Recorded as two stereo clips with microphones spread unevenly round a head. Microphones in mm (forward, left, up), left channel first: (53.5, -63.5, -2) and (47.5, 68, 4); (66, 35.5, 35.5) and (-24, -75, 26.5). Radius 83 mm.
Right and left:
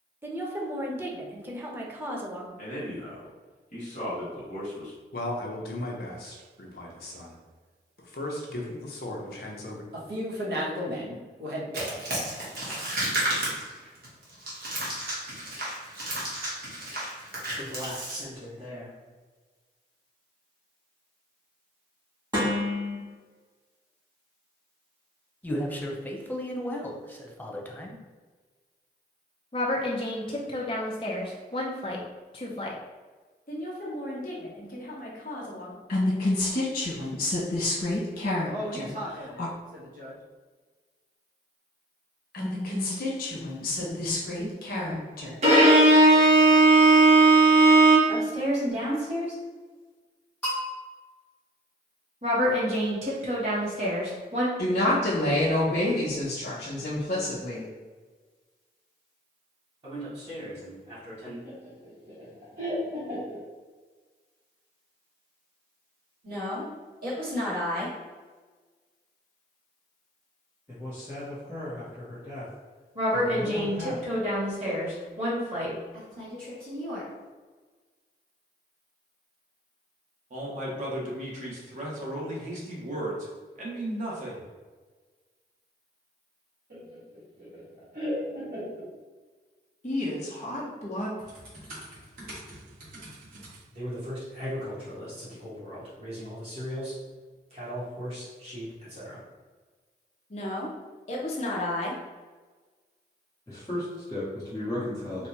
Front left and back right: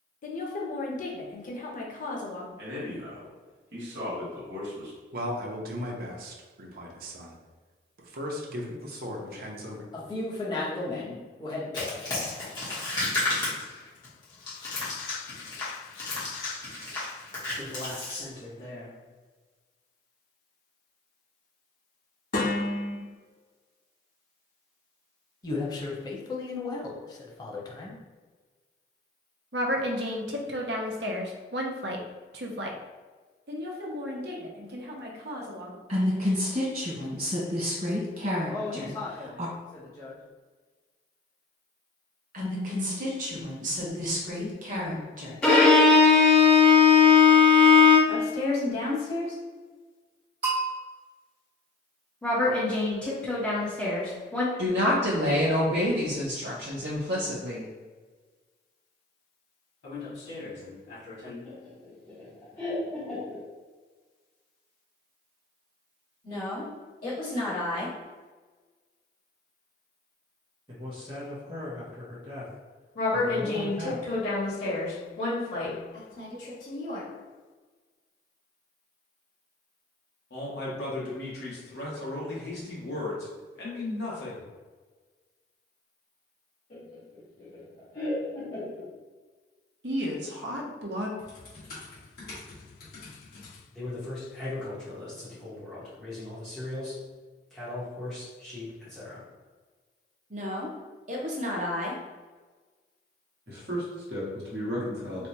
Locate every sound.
0.2 s a woman speaking: 15° left, 0.6 m
2.6 s a man speaking: 135° right, 1.2 m
5.1 s a man speaking: 110° right, 0.7 m
9.9 s a man speaking: 115° left, 0.9 m
11.7 s tearing paper: 115° left, 0.9 m
17.6 s a man speaking: 40° left, 1.5 m
22.3 s dishes clattering: 40° left, 1.8 m
25.4 s a man speaking: 10° right, 0.7 m
29.5 s a woman speaking: 145° right, 0.5 m
33.5 s a woman speaking: 135° right, 0.8 m
35.9 s a woman speaking: 100° right, 1.4 m
38.5 s a man speaking: 120° left, 0.6 m
42.3 s a woman speaking: 95° right, 0.9 m
45.4 s a violin: 130° left, 0.8 m
48.1 s a woman speaking: 55° left, 1.6 m
50.4 s a bell: 165° right, 1.8 m
52.2 s a woman speaking: 130° left, 0.9 m
54.6 s a woman speaking: 125° right, 0.5 m
59.8 s a man speaking: 45° left, 1.9 m
61.5 s laughter: 125° left, 0.9 m
66.2 s a woman speaking: 90° left, 1.6 m
70.7 s a man speaking: 170° left, 0.7 m
73.0 s a woman speaking: 55° left, 2.0 m
75.9 s a woman speaking: 90° left, 1.9 m
80.3 s a man speaking: 75° left, 1.1 m
86.7 s laughter: 90° left, 1.4 m
89.8 s a woman speaking: 140° right, 0.7 m
91.2 s typing on a keyboard: 85° left, 1.4 m
93.7 s a man speaking: 135° left, 0.9 m
100.3 s a woman speaking: 110° right, 0.6 m
103.5 s a man speaking: 160° right, 1.1 m